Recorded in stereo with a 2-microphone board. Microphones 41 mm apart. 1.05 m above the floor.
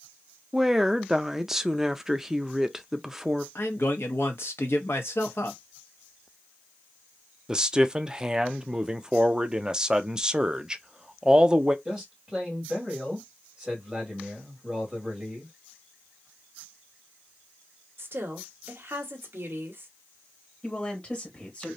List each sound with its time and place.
0.5 s a woman speaking: 10° right (ahead or behind), 0.5 m
3.5 s a man speaking: 75° left (ahead or behind), 1.0 m
7.5 s a man speaking: 15° right (ahead or behind), 0.5 m
11.8 s a man speaking: 15° right (ahead or behind), 1.9 m
18.0 s a woman speaking: 65° right (ahead or behind), 1.4 m
20.6 s a man speaking: 30° left (ahead or behind), 1.6 m